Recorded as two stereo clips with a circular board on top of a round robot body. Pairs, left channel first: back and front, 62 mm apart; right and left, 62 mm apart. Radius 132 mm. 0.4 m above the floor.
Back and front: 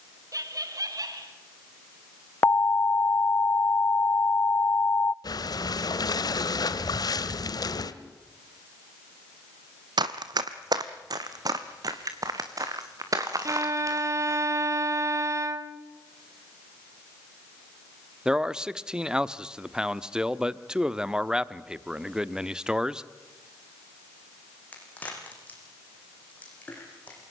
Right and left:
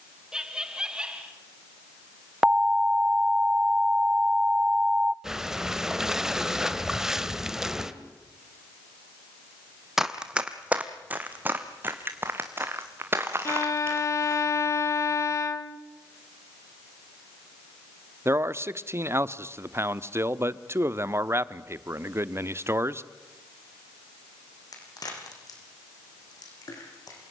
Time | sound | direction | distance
0.3 | laughter | 15° left | 1.8 m
2.4 | an alarm | 160° left | 0.6 m
5.2 | breathing | 175° left | 1.5 m
10.0 | running footsteps | 5° left | 0.9 m
13.4 | a violin | 45° right | 1.4 m
18.2 | a man speaking | 75° left | 1.2 m
24.7 | a crack | 110° right | 6 m